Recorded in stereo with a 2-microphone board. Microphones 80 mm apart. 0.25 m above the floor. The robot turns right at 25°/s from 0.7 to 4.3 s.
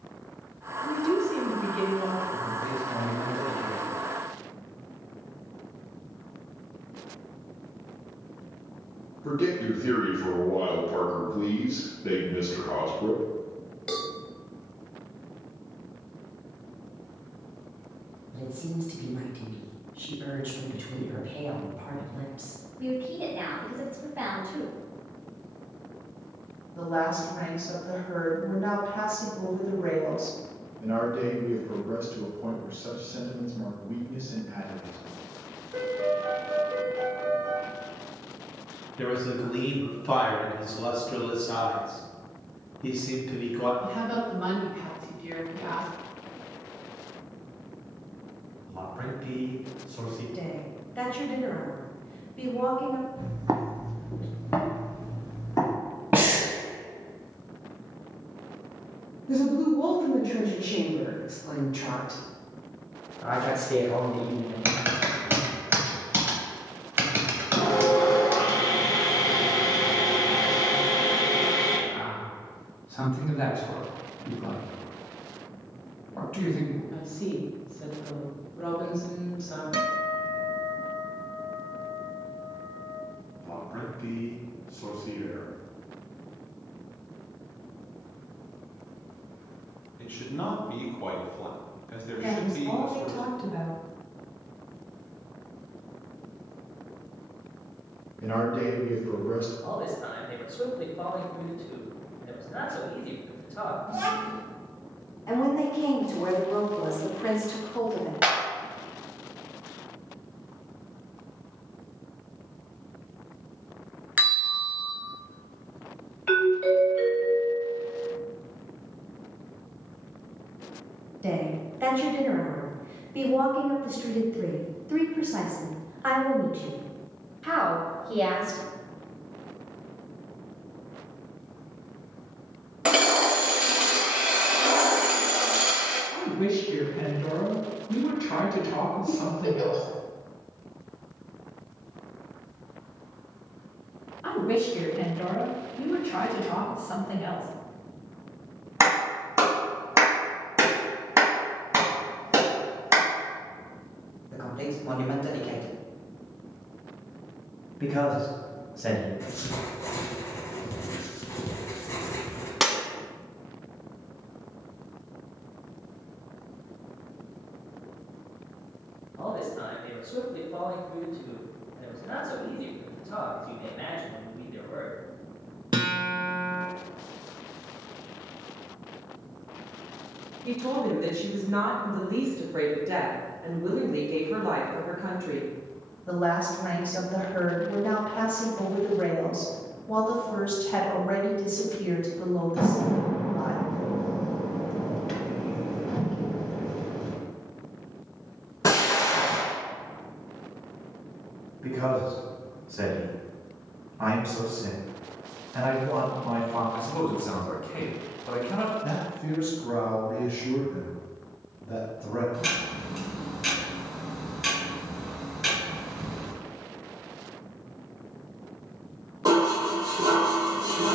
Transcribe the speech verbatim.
We do seem to be getting along. Forget your theory for a while, Parker, please, begged Mister Hosbrook. But it seems to be my duty, she urged from between her pale and parted lips. We repeat it now because of its profound truth. The last ranks of the herd were now passing over the rails. In our day, we have progressed to a point where such sentiments mark weakness and atavism. There was a gleam of fire in his lustreless eyes. He seemed to be quiet. How about the money, Patsy dear? He asked. L'après-midi, Sorcy. Day. That's your dinner hour. Be walking up. There's a blue wolf in the treasure chamber, exclaimed Trot. I got to stay at home in the evening. Something of that sort, replied Philip. What do you think? I see, said Philip. Robinson's son. L'apprenti sorcier. It should not be quite flat, because there that should be all a sort they talked about. In our day, we have progressed. All this time, they were swiftly falling through the tube, and it was not so easy for them to talk. And when they came to where the rope was, the prince took hold of it. Day, that's your dinner hour. Be walking up the street at three. Three precisely. I will meet you. How? He asked. I wish, dear Pandora, we would try to talk of something else. I wish, dear Pandora, we would try to talk of something else. The complete monument dedicated. Because, said he. All this time, they were swiftly falling through the tube, and it was not so easy for them to talk, as you may imagine when you read their work. He told him that she was not in the least afraid of death, and willingly gave her life for her country. The last ranks of the herd were now passing over the rails, while the first had already disappeared below the sinking line. Because, said he, I am so sick, and I want my father. I suppose it sounds archaic, but I cannot. That fierce growl reassured him. That threat.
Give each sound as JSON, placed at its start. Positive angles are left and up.
{"t": 0.8, "sound": "a woman speaking", "azimuth_deg": 0, "distance_m": 1.2}
{"t": 2.3, "sound": "a man speaking", "side_deg": 25, "distance_m": 1.2}
{"t": 9.2, "sound": "a man speaking", "side_deg": 40, "distance_m": 1.1}
{"t": 13.9, "sound": "a cowbell", "side_deg": 15, "distance_m": 0.6}
{"t": 18.3, "sound": "a woman speaking", "side_deg": -25, "distance_m": 1.6}
{"t": 22.8, "sound": "a woman speaking", "side_deg": -25, "distance_m": 1.4}
{"t": 26.8, "sound": "a woman speaking", "side_deg": 30, "distance_m": 1.8}
{"t": 30.8, "sound": "a man speaking", "side_deg": -30, "distance_m": 1.2}
{"t": 35.7, "sound": "a piano", "side_deg": -35, "distance_m": 1.6}
{"t": 39.0, "sound": "a man speaking", "side_deg": 15, "distance_m": 1.5}
{"t": 43.8, "sound": "a woman speaking", "side_deg": -15, "distance_m": 1.6}
{"t": 48.7, "sound": "a man speaking", "side_deg": -20, "distance_m": 1.5}
{"t": 50.3, "sound": "a woman speaking", "side_deg": 20, "distance_m": 1.1}
{"t": 53.2, "sound": "footsteps", "side_deg": -75, "distance_m": 0.8}
{"t": 56.1, "sound": "breathing", "side_deg": -25, "distance_m": 0.9}
{"t": 59.3, "sound": "a woman speaking", "side_deg": 50, "distance_m": 1.7}
{"t": 63.2, "sound": "a man speaking", "side_deg": 10, "distance_m": 1.0}
{"t": 64.7, "sound": "typing on a keyboard", "side_deg": -30, "distance_m": 0.8}
{"t": 67.6, "sound": "sawing", "side_deg": 55, "distance_m": 1.0}
{"t": 71.9, "sound": "a man speaking", "side_deg": 25, "distance_m": 1.5}
{"t": 76.9, "sound": "a woman speaking", "side_deg": 15, "distance_m": 1.0}
{"t": 79.7, "sound": "a guitar", "side_deg": -80, "distance_m": 0.6}
{"t": 83.4, "sound": "a man speaking", "side_deg": 40, "distance_m": 1.5}
{"t": 90.0, "sound": "a man speaking", "side_deg": 25, "distance_m": 1.0}
{"t": 92.2, "sound": "a woman speaking", "side_deg": -5, "distance_m": 1.5}
{"t": 98.2, "sound": "a man speaking", "side_deg": 25, "distance_m": 1.7}
{"t": 99.6, "sound": "a man speaking", "side_deg": 20, "distance_m": 1.2}
{"t": 103.9, "sound": "a child speaking", "side_deg": -35, "distance_m": 0.7}
{"t": 105.3, "sound": "a woman speaking", "side_deg": 45, "distance_m": 1.9}
{"t": 108.2, "sound": "a clap", "side_deg": -20, "distance_m": 1.1}
{"t": 114.2, "sound": "a bell", "side_deg": -25, "distance_m": 0.8}
{"t": 116.3, "sound": "a doorbell", "side_deg": 25, "distance_m": 1.4}
{"t": 121.2, "sound": "a woman speaking", "side_deg": -25, "distance_m": 1.0}
{"t": 127.4, "sound": "a woman speaking", "side_deg": 0, "distance_m": 1.2}
{"t": 132.8, "sound": "hammering", "side_deg": -15, "distance_m": 1.1}
{"t": 136.1, "sound": "a woman speaking", "side_deg": 60, "distance_m": 2.0}
{"t": 139.1, "sound": "a giggle", "side_deg": 60, "distance_m": 0.9}
{"t": 144.2, "sound": "a woman speaking", "side_deg": 30, "distance_m": 1.5}
{"t": 148.8, "sound": "a clap", "side_deg": -35, "distance_m": 1.3}
{"t": 154.3, "sound": "a man speaking", "side_deg": 25, "distance_m": 1.2}
{"t": 157.8, "sound": "a man speaking", "side_deg": 5, "distance_m": 1.6}
{"t": 159.2, "sound": "writing", "side_deg": 40, "distance_m": 0.7}
{"t": 162.6, "sound": "breaking glass", "side_deg": -5, "distance_m": 0.6}
{"t": 169.2, "sound": "a man speaking", "side_deg": 25, "distance_m": 1.8}
{"t": 175.7, "sound": "a guitar", "side_deg": -75, "distance_m": 0.6}
{"t": 180.4, "sound": "a woman speaking", "side_deg": -45, "distance_m": 1.5}
{"t": 186.1, "sound": "a woman speaking", "side_deg": 25, "distance_m": 1.2}
{"t": 192.6, "sound": "a door slam", "side_deg": 10, "distance_m": 1.1}
{"t": 198.6, "sound": "an explosion", "side_deg": 45, "distance_m": 0.6}
{"t": 201.6, "sound": "a man speaking", "side_deg": -30, "distance_m": 1.9}
{"t": 206.7, "sound": "a man speaking", "side_deg": 20, "distance_m": 1.0}
{"t": 208.8, "sound": "a man speaking", "side_deg": 30, "distance_m": 1.4}
{"t": 212.3, "sound": "ticking", "side_deg": 5, "distance_m": 1.3}
{"t": 219.2, "sound": "dishes clattering", "side_deg": -55, "distance_m": 1.4}